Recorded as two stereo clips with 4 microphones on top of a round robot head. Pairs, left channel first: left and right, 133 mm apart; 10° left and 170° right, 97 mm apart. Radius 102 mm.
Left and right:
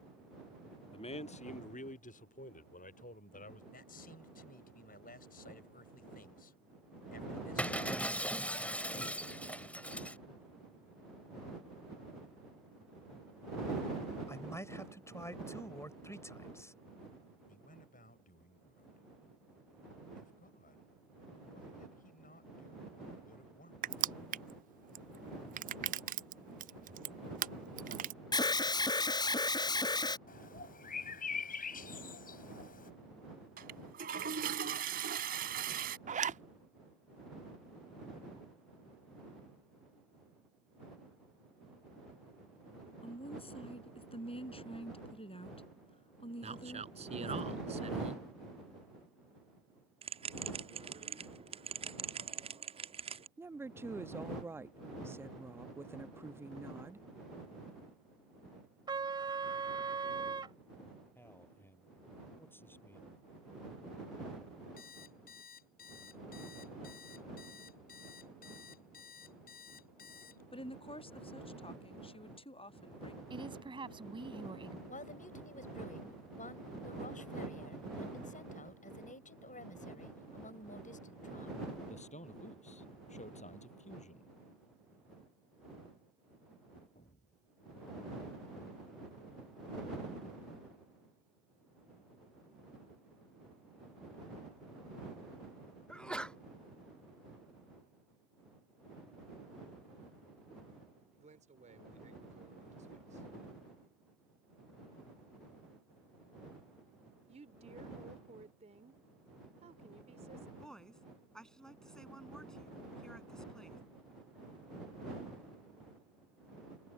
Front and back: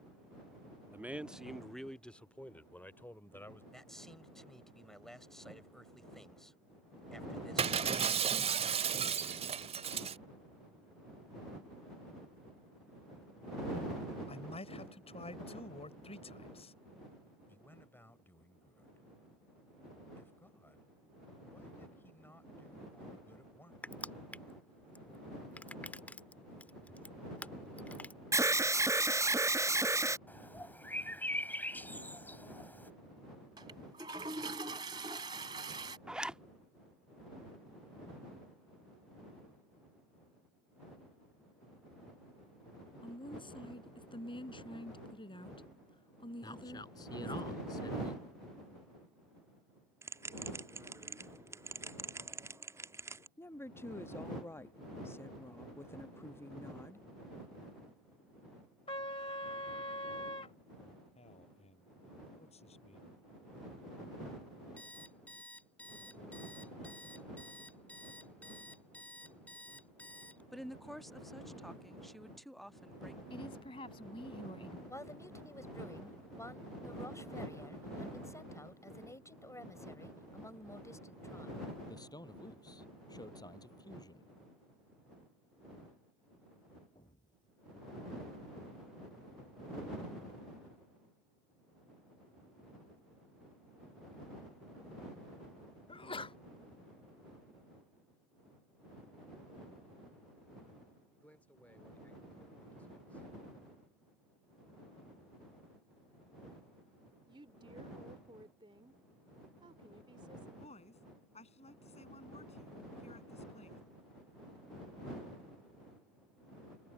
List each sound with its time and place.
0.9 s a man speaking: 125° left; by 3.6 s 75° left
3.7 s a man speaking: 95° left
7.6 s breaking glass: 170° left
14.3 s a man speaking: 20° left
17.5 s a man speaking: 80° left
23.8 s crushing: 70° right
28.3 s an alarm: 140° left
30.3 s a bird: 80° left
33.6 s a toilet flushing: 115° right
36.1 s a zipper: 90° right
43.0 s a woman speaking: 45° left
46.4 s a man speaking: 50° right
50.0 s a bell: 115° right
53.4 s a woman speaking: 30° right
58.9 s a trumpet: 30° right
61.1 s a man speaking: 15° left
64.8 s an alarm clock: 85° left
70.5 s a woman speaking: 95° left
73.3 s a woman speaking: 35° right
74.9 s a woman speaking: 70° left
81.9 s a man speaking: 55° left
87.0 s an explosion: 50° left
95.9 s a sneeze: 5° left
101.1 s a man speaking: 65° right
107.3 s a woman speaking: 130° right
110.6 s a woman speaking: 5° left